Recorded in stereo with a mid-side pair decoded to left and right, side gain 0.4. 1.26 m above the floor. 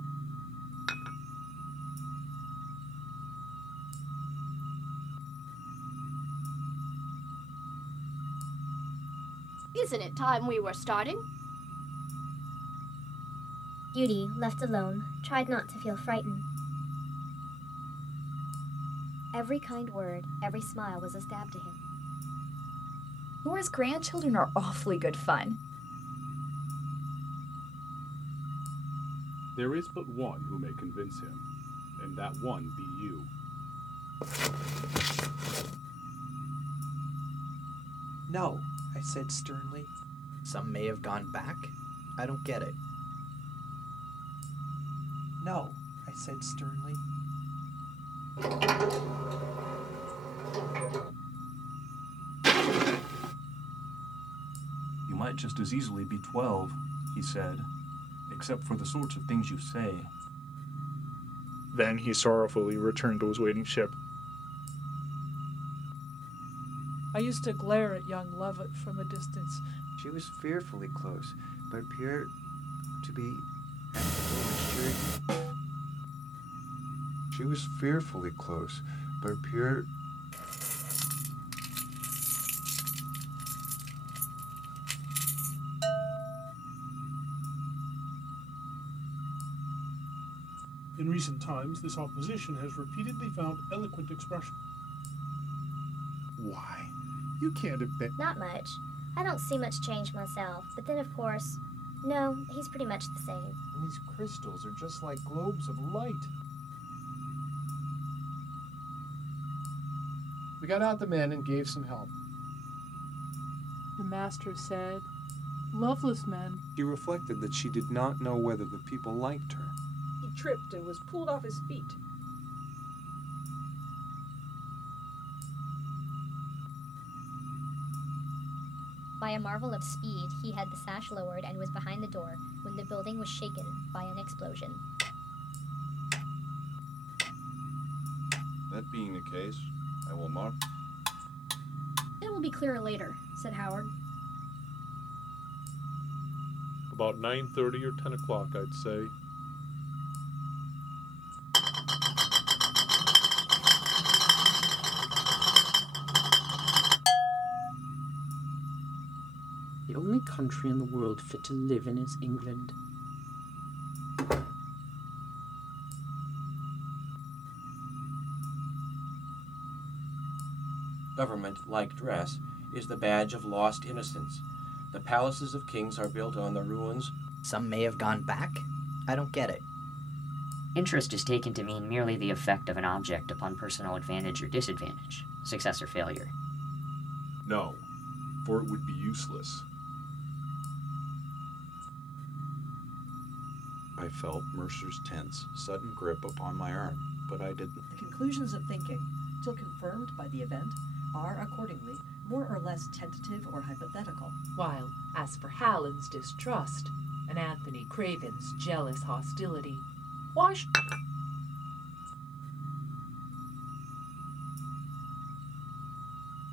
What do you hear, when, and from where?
0.9 s dishes clattering: 10° right, 0.7 m
9.8 s a woman speaking: 30° right, 0.7 m
13.9 s a woman speaking: 5° right, 0.9 m
19.3 s a woman speaking: 10° left, 0.8 m
23.4 s a woman speaking: 15° left, 0.7 m
29.6 s a man speaking: straight ahead, 0.5 m
34.2 s scissors: 20° left, 0.6 m
38.3 s a woman speaking: 50° right, 0.6 m
40.5 s a man speaking: 25° right, 0.8 m
45.4 s a woman speaking: 40° right, 0.9 m
48.4 s a sliding door: 70° right, 0.8 m
52.4 s a zipper: 55° right, 0.7 m
55.1 s a man speaking: 65° right, 0.9 m
61.7 s a man speaking: 10° left, 0.6 m
67.1 s a woman speaking: 15° left, 0.7 m
70.0 s a man speaking: 70° right, 0.6 m
73.9 s ticking: 20° right, 0.9 m
75.3 s a snare drum: 50° right, 0.7 m
77.3 s a man speaking: straight ahead, 0.8 m
80.3 s keys jangling: 10° right, 0.9 m
85.8 s a bell: 60° right, 0.5 m
91.0 s a man speaking: 45° right, 0.8 m
96.4 s a man speaking: 45° right, 0.5 m
98.2 s a woman speaking: 60° right, 0.8 m
103.7 s a man speaking: 15° right, 1.0 m
110.6 s a man speaking: 50° right, 0.9 m
114.0 s a woman speaking: 5° right, 0.6 m
116.8 s a man speaking: 35° right, 0.5 m
120.2 s a woman speaking: 10° right, 0.8 m
129.2 s a woman speaking: 20° left, 0.7 m
135.0 s ticking: 5° right, 1.1 m
138.7 s a man speaking: 55° right, 0.9 m
140.6 s cutlery clinking: 10° right, 1.1 m
142.2 s a woman speaking: 50° right, 0.6 m
146.9 s a man speaking: 50° left, 0.5 m
151.5 s a rattle: straight ahead, 1.0 m
157.1 s a bell: 70° left, 0.5 m
159.9 s a woman speaking: 15° right, 0.6 m
164.2 s a door slam: 5° left, 0.7 m
171.2 s a man speaking: 35° right, 0.8 m
177.4 s a man speaking: 5° left, 0.6 m
180.8 s a man speaking: 10° left, 0.8 m
187.4 s a man speaking: 55° right, 0.8 m
194.0 s a man speaking: 10° right, 0.7 m
197.9 s a man speaking: 65° right, 0.9 m
204.6 s a woman speaking: 55° right, 0.8 m
210.7 s dishes clattering: 20° right, 0.8 m